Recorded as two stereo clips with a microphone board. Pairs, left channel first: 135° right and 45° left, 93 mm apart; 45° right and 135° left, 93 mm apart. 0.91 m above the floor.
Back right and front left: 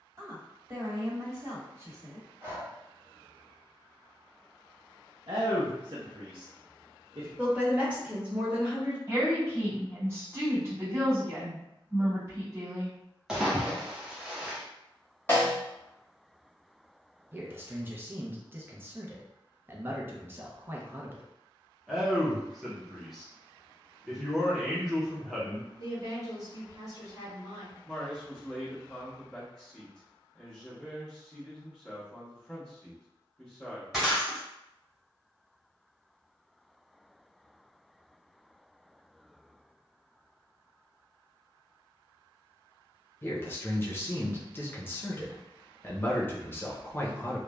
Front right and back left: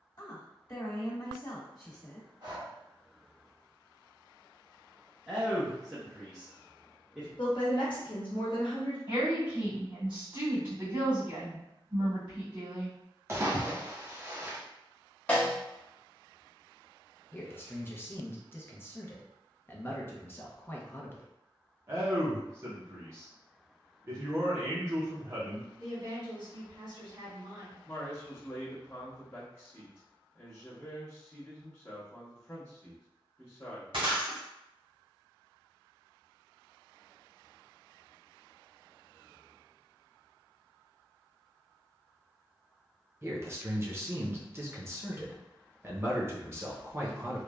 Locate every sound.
0.2 s a woman speaking: 10° right, 1.5 m
2.4 s breathing: 115° left, 1.4 m
5.3 s a man speaking: 50° left, 0.7 m
7.4 s a woman speaking: 25° right, 1.0 m
9.1 s a woman speaking: 105° left, 1.8 m
13.3 s a splash: 120° left, 0.8 m
15.3 s a snare drum: 100° right, 1.0 m
17.3 s a man speaking: straight ahead, 0.6 m
21.9 s a man speaking: 135° left, 0.7 m
25.8 s a woman speaking: 90° left, 1.7 m
27.9 s a man speaking: 60° right, 0.9 m
33.9 s breaking glass: 130° left, 1.5 m
43.2 s a man speaking: 175° left, 0.7 m